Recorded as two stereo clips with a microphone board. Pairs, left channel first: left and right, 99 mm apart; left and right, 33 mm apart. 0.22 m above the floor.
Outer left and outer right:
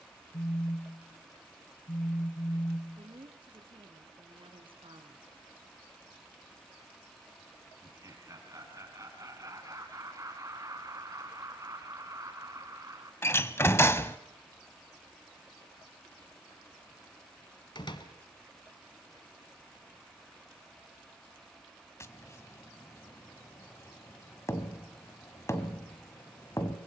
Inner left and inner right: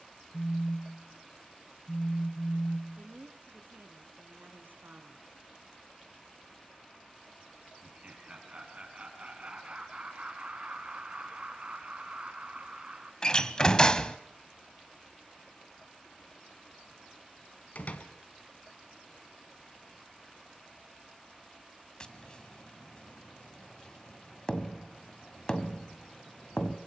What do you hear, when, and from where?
0.3 s a phone buzzing: 75° left (ahead or behind), 2 m
3.0 s a woman speaking: 65° right (ahead or behind), 2.5 m
7.8 s laughter: 35° right (ahead or behind), 2.5 m
13.2 s a door slam: 25° left (ahead or behind), 0.8 m
17.8 s a door slam: 50° left (ahead or behind), 1.7 m
22.0 s tapping: 30° left (ahead or behind), 1.6 m